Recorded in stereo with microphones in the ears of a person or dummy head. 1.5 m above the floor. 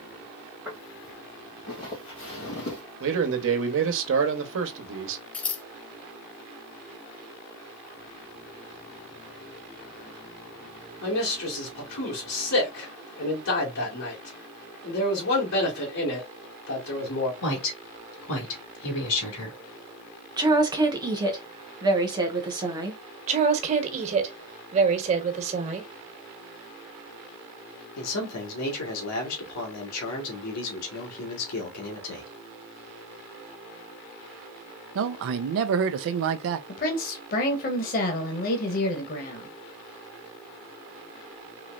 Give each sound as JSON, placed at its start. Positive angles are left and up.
{"t": 0.7, "sound": "footsteps", "side_deg": 0, "distance_m": 2.0}
{"t": 3.0, "sound": "a man speaking", "side_deg": -70, "distance_m": 1.1}
{"t": 5.3, "sound": "scissors", "side_deg": 10, "distance_m": 0.7}
{"t": 11.0, "sound": "a man speaking", "side_deg": 75, "distance_m": 2.0}
{"t": 17.4, "sound": "a woman speaking", "side_deg": 85, "distance_m": 2.0}
{"t": 20.4, "sound": "a woman speaking", "side_deg": -20, "distance_m": 0.9}
{"t": 23.3, "sound": "a woman speaking", "side_deg": -35, "distance_m": 1.2}
{"t": 28.0, "sound": "a man speaking", "side_deg": 80, "distance_m": 1.6}
{"t": 35.0, "sound": "a man speaking", "side_deg": -60, "distance_m": 0.6}
{"t": 36.7, "sound": "a woman speaking", "side_deg": 50, "distance_m": 1.1}